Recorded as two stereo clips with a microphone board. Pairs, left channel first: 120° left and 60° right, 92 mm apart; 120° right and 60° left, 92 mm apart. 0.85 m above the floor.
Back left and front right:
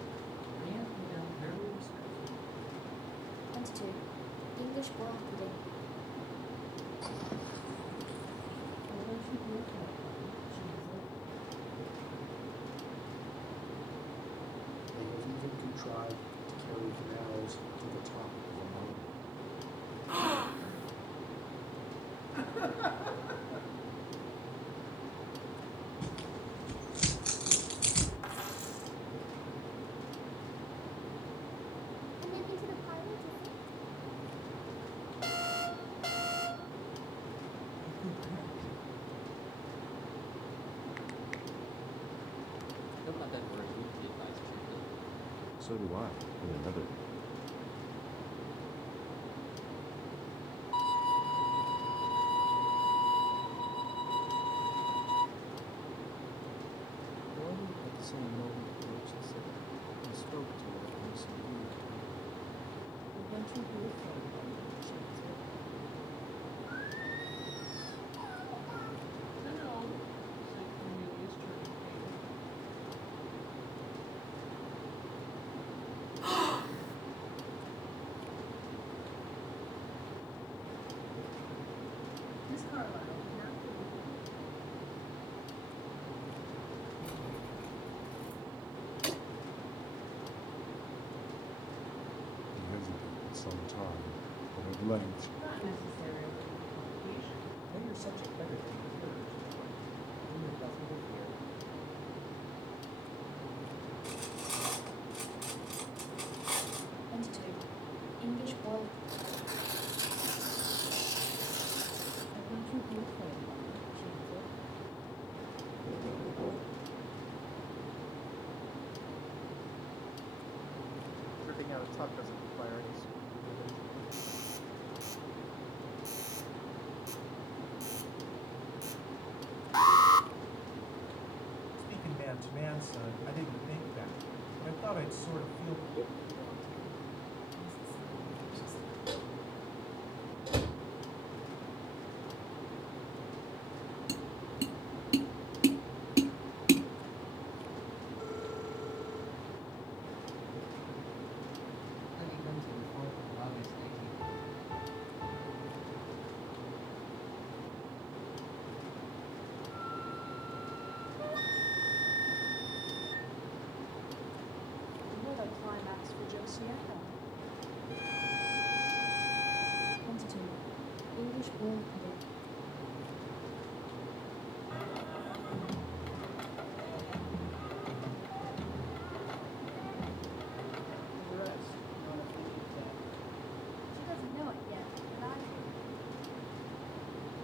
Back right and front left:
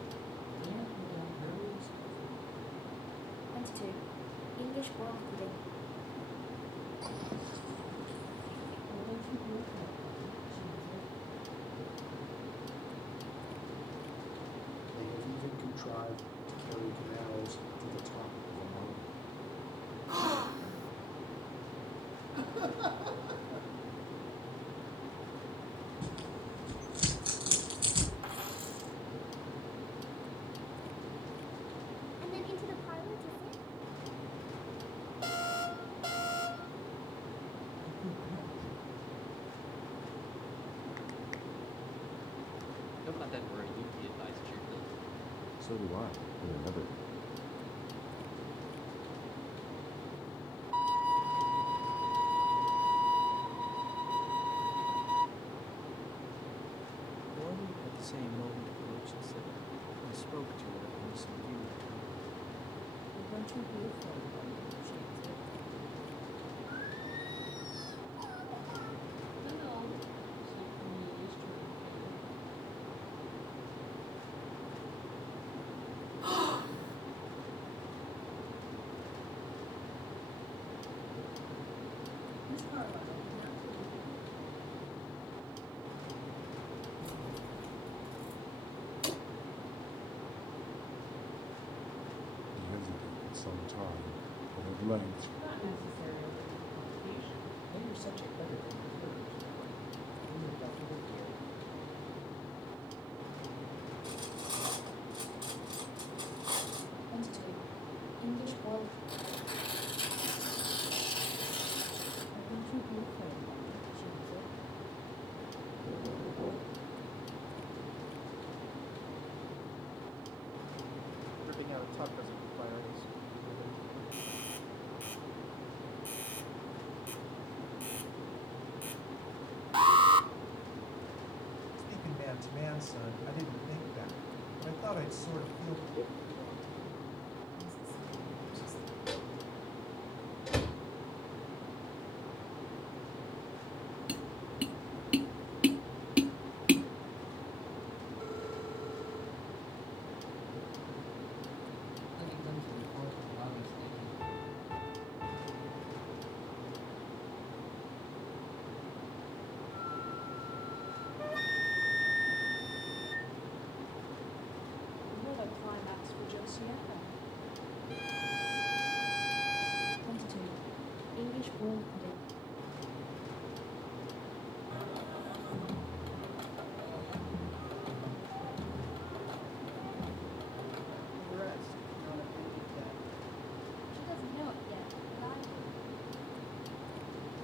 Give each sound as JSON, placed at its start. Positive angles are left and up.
{"t": 0.6, "sound": "a man speaking", "azimuth_deg": 40, "distance_m": 6.5}
{"t": 3.5, "sound": "a woman speaking", "azimuth_deg": 170, "distance_m": 1.9}
{"t": 7.0, "sound": "footsteps", "azimuth_deg": 30, "distance_m": 1.5}
{"t": 8.9, "sound": "a woman speaking", "azimuth_deg": 40, "distance_m": 5.5}
{"t": 14.9, "sound": "a man speaking", "azimuth_deg": -100, "distance_m": 2.5}
{"t": 20.1, "sound": "a gasp", "azimuth_deg": 10, "distance_m": 0.6}
{"t": 22.3, "sound": "laughter", "azimuth_deg": 55, "distance_m": 0.5}
{"t": 26.0, "sound": "tearing paper", "azimuth_deg": 40, "distance_m": 5.0}
{"t": 28.2, "sound": "a dropped coin", "azimuth_deg": 60, "distance_m": 4.5}
{"t": 32.2, "sound": "a woman speaking", "azimuth_deg": -35, "distance_m": 0.8}
{"t": 35.2, "sound": "an alarm", "azimuth_deg": 35, "distance_m": 4.5}
{"t": 37.8, "sound": "a crack", "azimuth_deg": 30, "distance_m": 1.0}
{"t": 43.0, "sound": "a man speaking", "azimuth_deg": 160, "distance_m": 1.7}
{"t": 45.6, "sound": "a man speaking", "azimuth_deg": -140, "distance_m": 0.6}
{"t": 50.7, "sound": "a violin", "azimuth_deg": 130, "distance_m": 0.7}
{"t": 57.4, "sound": "a man speaking", "azimuth_deg": 155, "distance_m": 0.6}
{"t": 63.1, "sound": "a woman speaking", "azimuth_deg": -65, "distance_m": 1.1}
{"t": 66.7, "sound": "singing", "azimuth_deg": 20, "distance_m": 5.0}
{"t": 69.4, "sound": "a woman speaking", "azimuth_deg": 45, "distance_m": 6.0}
{"t": 76.2, "sound": "a gasp", "azimuth_deg": 30, "distance_m": 3.0}
{"t": 82.5, "sound": "a woman speaking", "azimuth_deg": 60, "distance_m": 4.5}
{"t": 87.0, "sound": "keys jangling", "azimuth_deg": 45, "distance_m": 3.5}
{"t": 92.6, "sound": "a man speaking", "azimuth_deg": 85, "distance_m": 0.9}
{"t": 95.4, "sound": "a woman speaking", "azimuth_deg": 65, "distance_m": 4.0}
{"t": 97.7, "sound": "a man speaking", "azimuth_deg": -115, "distance_m": 3.0}
{"t": 104.0, "sound": "cutlery clinking", "azimuth_deg": 30, "distance_m": 5.5}
{"t": 107.1, "sound": "a woman speaking", "azimuth_deg": -155, "distance_m": 3.5}
{"t": 109.1, "sound": "tearing paper", "azimuth_deg": -110, "distance_m": 4.0}
{"t": 112.3, "sound": "a woman speaking", "azimuth_deg": -130, "distance_m": 0.9}
{"t": 115.8, "sound": "knocking", "azimuth_deg": 60, "distance_m": 6.5}
{"t": 121.5, "sound": "a man speaking", "azimuth_deg": 75, "distance_m": 0.9}
{"t": 124.1, "sound": "a doorbell", "azimuth_deg": -65, "distance_m": 1.0}
{"t": 129.7, "sound": "an alarm", "azimuth_deg": 80, "distance_m": 0.7}
{"t": 131.8, "sound": "a man speaking", "azimuth_deg": -170, "distance_m": 3.0}
{"t": 135.9, "sound": "a woman speaking", "azimuth_deg": -160, "distance_m": 4.0}
{"t": 139.1, "sound": "a microwave", "azimuth_deg": -35, "distance_m": 2.0}
{"t": 144.1, "sound": "tapping", "azimuth_deg": -15, "distance_m": 0.5}
{"t": 148.2, "sound": "a phone ringing", "azimuth_deg": 60, "distance_m": 3.5}
{"t": 152.2, "sound": "a man speaking", "azimuth_deg": 65, "distance_m": 5.0}
{"t": 154.2, "sound": "a piano", "azimuth_deg": -10, "distance_m": 3.0}
{"t": 159.7, "sound": "a flute", "azimuth_deg": 50, "distance_m": 5.0}
{"t": 161.2, "sound": "a flute", "azimuth_deg": -30, "distance_m": 0.6}
{"t": 165.1, "sound": "a woman speaking", "azimuth_deg": -105, "distance_m": 1.2}
{"t": 167.9, "sound": "a violin", "azimuth_deg": -35, "distance_m": 0.9}
{"t": 170.1, "sound": "a woman speaking", "azimuth_deg": 165, "distance_m": 0.9}
{"t": 174.7, "sound": "singing", "azimuth_deg": 45, "distance_m": 1.2}
{"t": 181.2, "sound": "a man speaking", "azimuth_deg": 100, "distance_m": 1.7}
{"t": 183.9, "sound": "a woman speaking", "azimuth_deg": -115, "distance_m": 2.5}